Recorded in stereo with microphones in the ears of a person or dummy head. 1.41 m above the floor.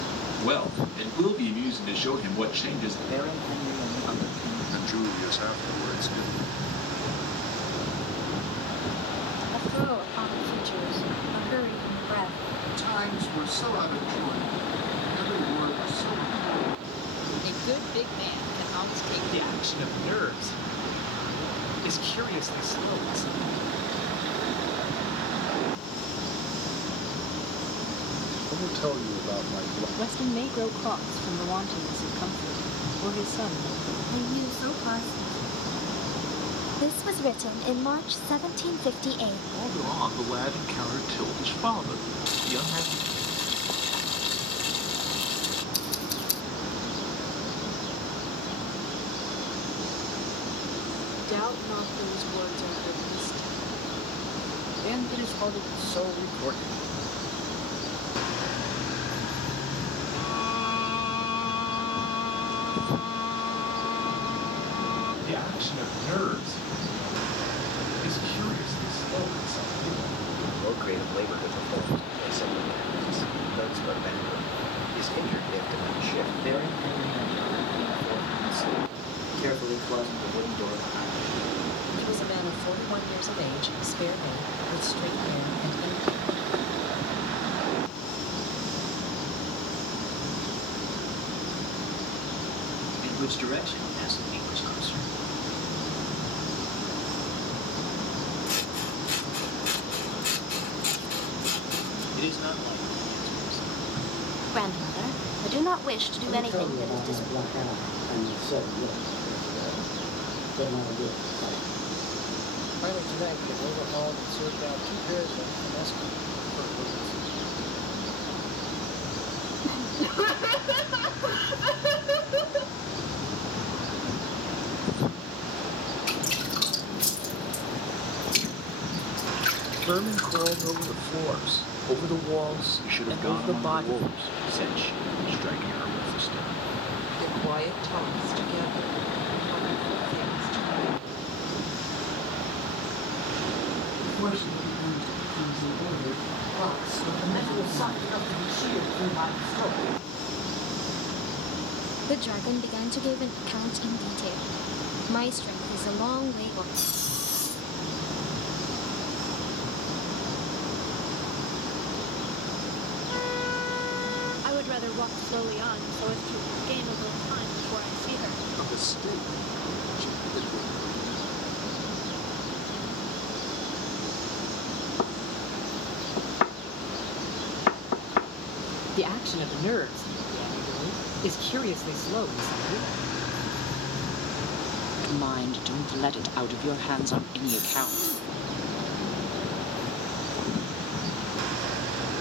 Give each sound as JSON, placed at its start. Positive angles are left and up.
{"t": 0.4, "sound": "a man speaking", "side_deg": 35, "distance_m": 8.0}
{"t": 3.1, "sound": "a man speaking", "side_deg": 50, "distance_m": 4.5}
{"t": 4.7, "sound": "a man speaking", "side_deg": 75, "distance_m": 1.1}
{"t": 9.5, "sound": "a woman speaking", "side_deg": 85, "distance_m": 2.5}
{"t": 12.7, "sound": "a man speaking", "side_deg": 30, "distance_m": 7.5}
{"t": 17.4, "sound": "a woman speaking", "side_deg": 80, "distance_m": 0.7}
{"t": 19.3, "sound": "a man speaking", "side_deg": 85, "distance_m": 2.0}
{"t": 28.5, "sound": "a man speaking", "side_deg": -5, "distance_m": 1.7}
{"t": 30.0, "sound": "a woman speaking", "side_deg": 25, "distance_m": 0.5}
{"t": 34.1, "sound": "a woman speaking", "side_deg": 55, "distance_m": 5.0}
{"t": 36.8, "sound": "a woman speaking", "side_deg": 80, "distance_m": 0.9}
{"t": 39.5, "sound": "a man speaking", "side_deg": -10, "distance_m": 2.0}
{"t": 42.3, "sound": "boiling", "side_deg": 40, "distance_m": 1.0}
{"t": 45.7, "sound": "scissors", "side_deg": 45, "distance_m": 1.2}
{"t": 51.2, "sound": "a woman speaking", "side_deg": 75, "distance_m": 1.5}
{"t": 54.8, "sound": "a man speaking", "side_deg": 25, "distance_m": 1.2}
{"t": 60.1, "sound": "a violin", "side_deg": 20, "distance_m": 1.4}
{"t": 65.2, "sound": "a man speaking", "side_deg": 15, "distance_m": 8.0}
{"t": 70.5, "sound": "a man speaking", "side_deg": 50, "distance_m": 6.5}
{"t": 76.4, "sound": "a man speaking", "side_deg": 30, "distance_m": 9.0}
{"t": 82.0, "sound": "a woman speaking", "side_deg": 75, "distance_m": 2.5}
{"t": 86.1, "sound": "knocking", "side_deg": -15, "distance_m": 1.0}
{"t": 93.0, "sound": "a man speaking", "side_deg": 40, "distance_m": 7.5}
{"t": 98.5, "sound": "scissors", "side_deg": 60, "distance_m": 1.1}
{"t": 102.2, "sound": "a man speaking", "side_deg": 75, "distance_m": 1.2}
{"t": 104.5, "sound": "a woman speaking", "side_deg": -5, "distance_m": 1.1}
{"t": 106.3, "sound": "a man speaking", "side_deg": 30, "distance_m": 8.5}
{"t": 112.8, "sound": "a man speaking", "side_deg": 20, "distance_m": 1.4}
{"t": 119.6, "sound": "laughter", "side_deg": 10, "distance_m": 0.9}
{"t": 126.1, "sound": "dripping", "side_deg": 40, "distance_m": 6.0}
{"t": 129.9, "sound": "a woman speaking", "side_deg": -20, "distance_m": 1.1}
{"t": 132.8, "sound": "a man speaking", "side_deg": -20, "distance_m": 0.8}
{"t": 137.2, "sound": "a woman speaking", "side_deg": 30, "distance_m": 6.0}
{"t": 144.0, "sound": "a woman speaking", "side_deg": 10, "distance_m": 6.5}
{"t": 147.2, "sound": "a man speaking", "side_deg": 10, "distance_m": 3.0}
{"t": 152.1, "sound": "a woman speaking", "side_deg": 70, "distance_m": 0.8}
{"t": 156.7, "sound": "a zipper", "side_deg": 70, "distance_m": 5.0}
{"t": 163.1, "sound": "a flute", "side_deg": 0, "distance_m": 7.5}
{"t": 164.4, "sound": "a woman speaking", "side_deg": -55, "distance_m": 0.7}
{"t": 168.6, "sound": "a man speaking", "side_deg": 75, "distance_m": 1.4}
{"t": 175.0, "sound": "knocking", "side_deg": 55, "distance_m": 0.9}
{"t": 179.0, "sound": "a man speaking", "side_deg": 20, "distance_m": 1.0}
{"t": 185.0, "sound": "a woman speaking", "side_deg": 40, "distance_m": 0.6}
{"t": 187.5, "sound": "a zipper", "side_deg": 55, "distance_m": 3.0}